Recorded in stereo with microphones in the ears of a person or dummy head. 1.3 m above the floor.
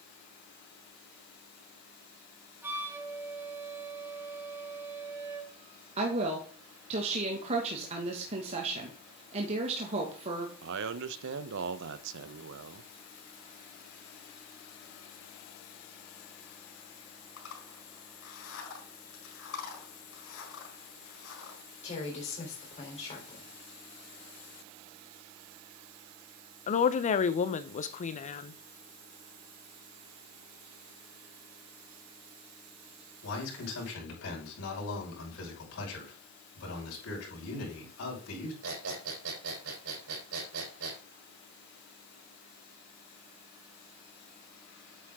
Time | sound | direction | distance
2.6 | a flute | 20° right (ahead or behind) | 2.0 m
6.0 | a woman speaking | 40° right (ahead or behind) | 1.8 m
10.6 | a man speaking | 60° right (ahead or behind) | 0.9 m
17.4 | a zipper | 80° left | 4.5 m
21.8 | a woman speaking | 45° left (ahead or behind) | 3.5 m
26.7 | a woman speaking | 50° left (ahead or behind) | 0.8 m
33.2 | a man speaking | 75° left (ahead or behind) | 5 m
38.6 | a squeak | 80° right | 6 m